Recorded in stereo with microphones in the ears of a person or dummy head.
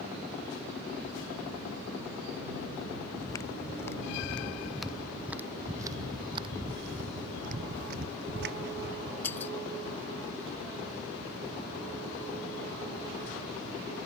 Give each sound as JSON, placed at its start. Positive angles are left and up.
{"t": 3.1, "sound": "footsteps", "side_deg": 25}
{"t": 9.2, "sound": "breaking glass", "side_deg": 15}